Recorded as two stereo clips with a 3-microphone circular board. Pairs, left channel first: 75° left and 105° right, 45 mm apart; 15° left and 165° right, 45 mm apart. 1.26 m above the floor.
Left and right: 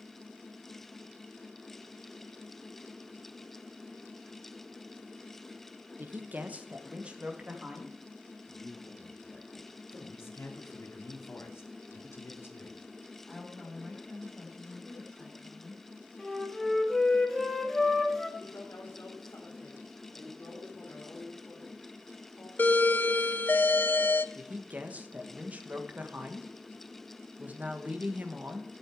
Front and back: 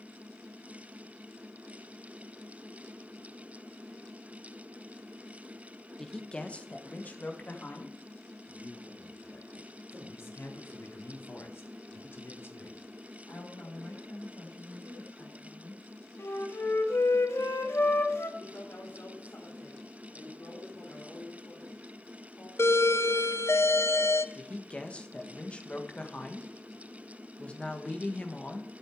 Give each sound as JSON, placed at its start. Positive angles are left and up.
{"t": 6.0, "sound": "a woman speaking", "azimuth_deg": -65, "distance_m": 1.0}
{"t": 8.5, "sound": "a man speaking", "azimuth_deg": -5, "distance_m": 1.7}
{"t": 9.9, "sound": "a man speaking", "azimuth_deg": 45, "distance_m": 2.5}
{"t": 13.3, "sound": "a woman speaking", "azimuth_deg": -5, "distance_m": 6.5}
{"t": 16.2, "sound": "a flute", "azimuth_deg": -5, "distance_m": 1.7}
{"t": 18.4, "sound": "a man speaking", "azimuth_deg": 35, "distance_m": 3.0}
{"t": 22.6, "sound": "a doorbell", "azimuth_deg": 30, "distance_m": 0.7}
{"t": 24.4, "sound": "a woman speaking", "azimuth_deg": -50, "distance_m": 1.6}